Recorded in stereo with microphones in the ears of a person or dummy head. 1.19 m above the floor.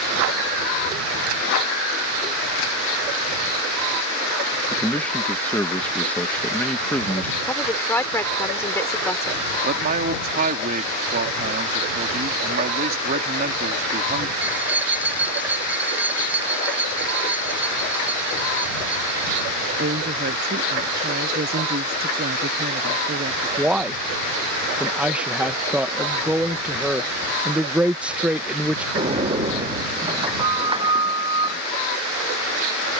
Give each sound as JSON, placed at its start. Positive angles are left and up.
{"t": 4.7, "sound": "a man speaking", "side_deg": 10}
{"t": 7.5, "sound": "a woman speaking", "side_deg": 5}
{"t": 9.6, "sound": "a man speaking", "side_deg": -50}
{"t": 14.4, "sound": "keys jangling", "side_deg": -5}
{"t": 19.8, "sound": "a woman speaking", "side_deg": -55}
{"t": 23.6, "sound": "a man speaking", "side_deg": -10}
{"t": 28.9, "sound": "a sliding door", "side_deg": -35}